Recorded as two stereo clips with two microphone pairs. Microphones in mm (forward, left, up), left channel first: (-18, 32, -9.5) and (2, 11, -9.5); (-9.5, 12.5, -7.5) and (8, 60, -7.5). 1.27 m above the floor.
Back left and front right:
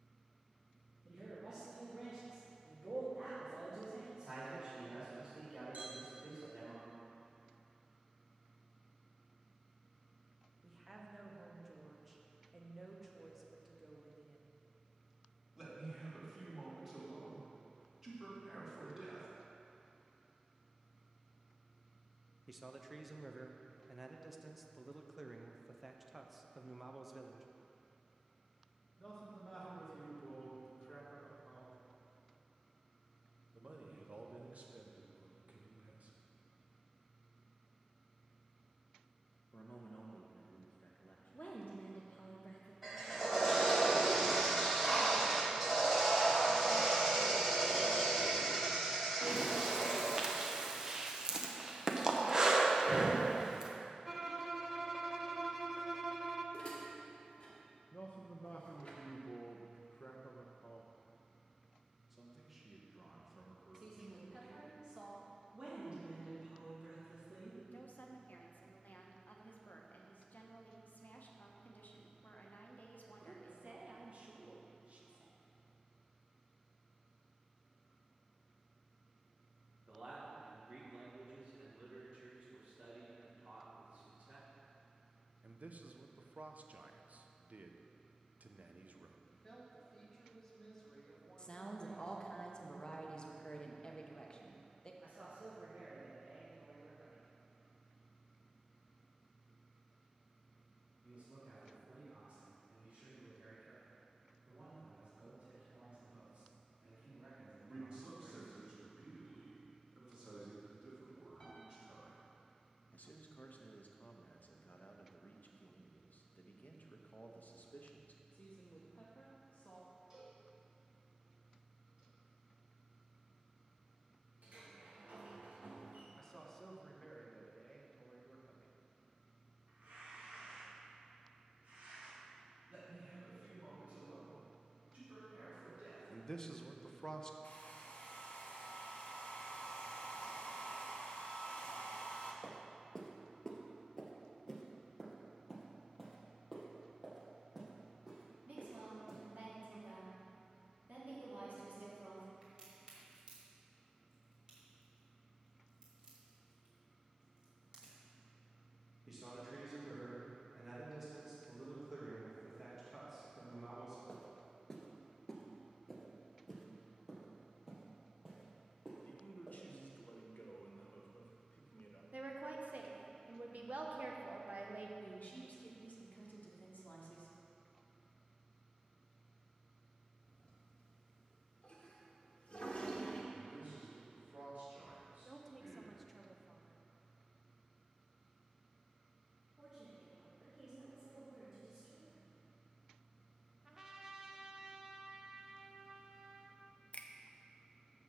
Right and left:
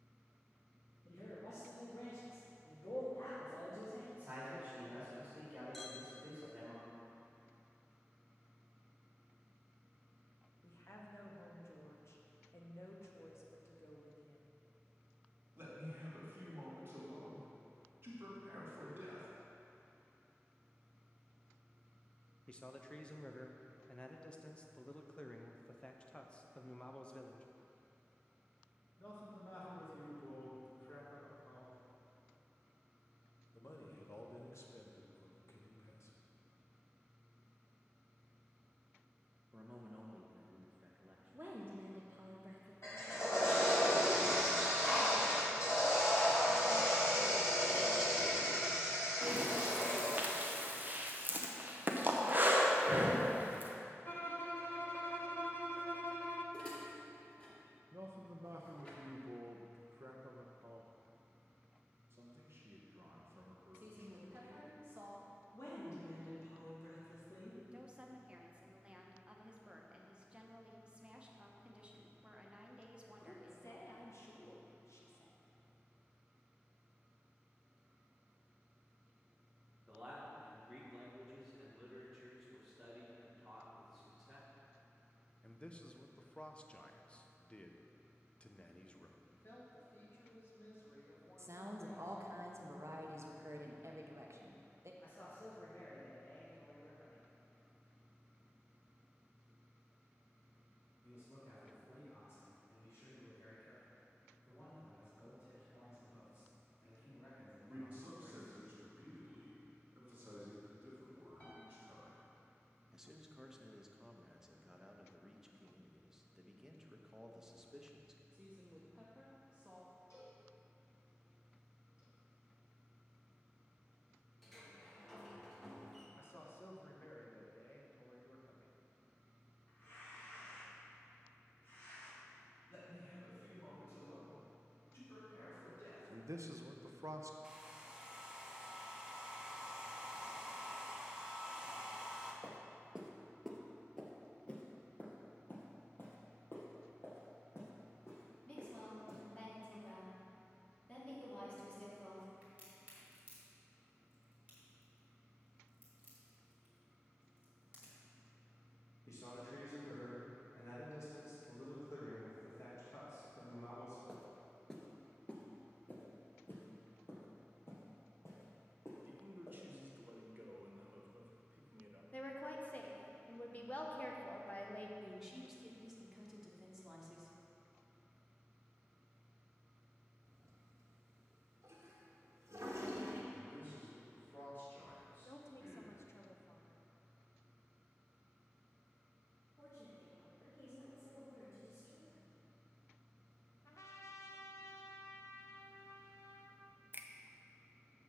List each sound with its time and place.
1.1 s a man speaking: 110° right, 1.6 m
4.1 s a man speaking: 15° left, 2.5 m
5.7 s a clink: 25° right, 1.1 m
10.6 s a woman speaking: 130° right, 1.1 m
15.6 s a man speaking: 30° left, 2.5 m
22.5 s a man speaking: 135° right, 0.5 m
29.0 s a man speaking: 150° right, 2 m
33.5 s a man speaking: 80° right, 1.0 m
39.5 s a man speaking: 130° left, 0.7 m
41.3 s a woman speaking: 115° left, 0.8 m
42.8 s a drill: 130° right, 3 m
49.2 s breathing: 20° left, 0.8 m
54.0 s a violin: 125° right, 0.7 m
56.5 s dishes clattering: 175° right, 1.7 m
57.9 s a man speaking: 100° left, 0.6 m
62.1 s a man speaking: 40° left, 1.3 m
63.7 s a woman speaking: 15° left, 1.8 m
65.5 s a woman speaking: 95° right, 2.5 m
67.7 s a woman speaking: 140° left, 1.0 m
73.2 s a woman speaking: 85° right, 1.2 m
79.9 s a man speaking: 20° right, 1.5 m
85.4 s a man speaking: 40° right, 0.6 m
89.3 s a woman speaking: 150° right, 1.7 m
91.4 s a woman speaking: 80° left, 0.9 m
95.0 s a man speaking: 60° right, 1.4 m
101.0 s a man speaking: 80° right, 3 m
107.7 s a man speaking: 5° left, 1.8 m
111.4 s a piano: 165° right, 3 m
112.9 s a man speaking: 150° left, 0.9 m
118.3 s a woman speaking: 150° left, 0.9 m
120.1 s a cowbell: 110° right, 3 m
124.4 s a sliding door: 20° right, 1.3 m
126.2 s a man speaking: 150° right, 1.2 m
129.7 s tearing paper: 60° right, 2.5 m
132.7 s a man speaking: 75° right, 3 m
136.1 s a man speaking: 70° left, 0.7 m
137.4 s a hair dryer: 145° left, 1.0 m
142.4 s footsteps: 95° left, 1.4 m; by 149.2 s 125° right, 3.5 m
148.5 s a woman speaking: 45° right, 2.5 m
152.4 s a crack: 10° left, 2.5 m
159.1 s a man speaking: 130° right, 1.6 m
164.1 s footsteps: 150° left, 1.3 m; by 169.6 s 120° right, 3 m
169.0 s a man speaking: 120° left, 1.2 m
172.1 s a woman speaking: 50° right, 0.9 m
175.0 s a woman speaking: 155° left, 1.2 m
180.2 s a toilet flushing: 85° left, 1.3 m
183.3 s a man speaking: 60° right, 2.5 m
185.2 s a woman speaking: 140° right, 0.9 m
189.6 s a woman speaking: 120° right, 2 m
193.7 s a trumpet: 120° right, 0.7 m
196.9 s a finger snap: 110° left, 0.5 m